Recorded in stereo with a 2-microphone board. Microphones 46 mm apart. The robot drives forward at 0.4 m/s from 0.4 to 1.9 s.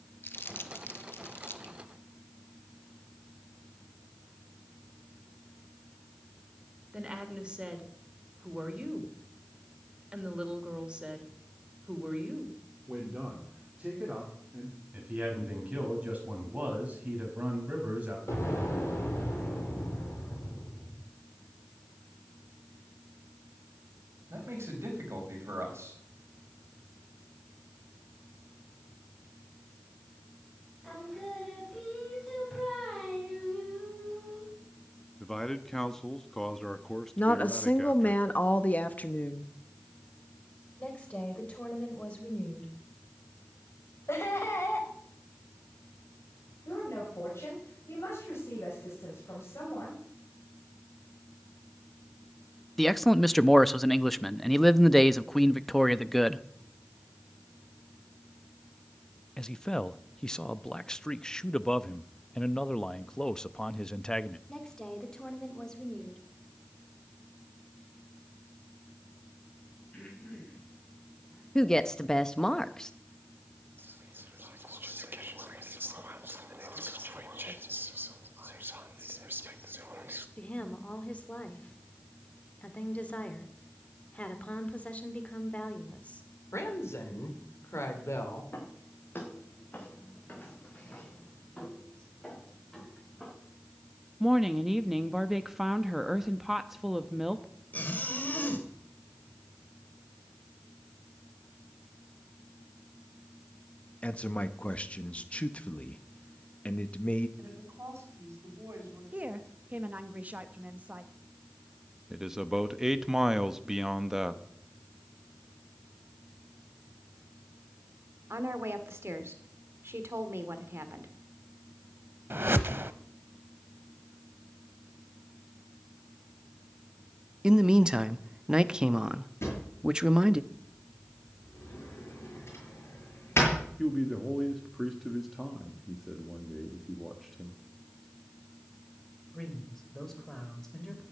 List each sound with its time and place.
0.2 s crumpling: 50° left (ahead or behind), 1.0 m
6.9 s a woman speaking: 20° right (ahead or behind), 2.5 m
12.9 s a man speaking: 20° right (ahead or behind), 2.5 m
14.9 s a man speaking: 30° right (ahead or behind), 4.5 m
18.3 s an explosion: 80° left, 5.5 m
24.3 s a man speaking: 70° right (ahead or behind), 5 m
30.8 s singing: centre (ahead or behind), 6.5 m
35.2 s a man speaking: 10° left (ahead or behind), 0.8 m
37.2 s a woman speaking: 35° left (ahead or behind), 1.1 m
40.8 s a woman speaking: 30° left (ahead or behind), 4 m
44.1 s laughter: 70° left (ahead or behind), 4 m
46.6 s a woman speaking: 70° left (ahead or behind), 5 m
52.8 s a man speaking: 5° left (ahead or behind), 0.5 m
59.4 s a man speaking: 15° left (ahead or behind), 0.5 m
64.5 s a woman speaking: 15° left (ahead or behind), 2.5 m
69.9 s breathing: 25° left (ahead or behind), 6.5 m
71.5 s a woman speaking: 15° left (ahead or behind), 0.6 m
73.8 s whispering: 50° right (ahead or behind), 1.2 m
80.4 s a woman speaking: 30° left (ahead or behind), 2.0 m
86.5 s a woman speaking: 70° left (ahead or behind), 3 m
88.5 s footsteps: 50° left (ahead or behind), 5 m; by 93.4 s 5° left (ahead or behind), 6 m
94.2 s a woman speaking: 5° right (ahead or behind), 0.7 m
97.7 s a zipper: 40° left (ahead or behind), 1.8 m
104.0 s a man speaking: 30° left (ahead or behind), 1.0 m
107.4 s a woman speaking: 75° right (ahead or behind), 5.5 m
109.1 s a woman speaking: 35° right (ahead or behind), 1.2 m
112.1 s a man speaking: 10° right (ahead or behind), 0.9 m
118.3 s a woman speaking: 65° right (ahead or behind), 1.9 m
122.3 s a whoosh: 55° right (ahead or behind), 0.8 m
127.4 s a man speaking: 20° right (ahead or behind), 0.7 m
129.4 s a drawer: 65° left (ahead or behind), 7 m
133.8 s a man speaking: centre (ahead or behind), 1.6 m
139.3 s a man speaking: 10° left (ahead or behind), 4 m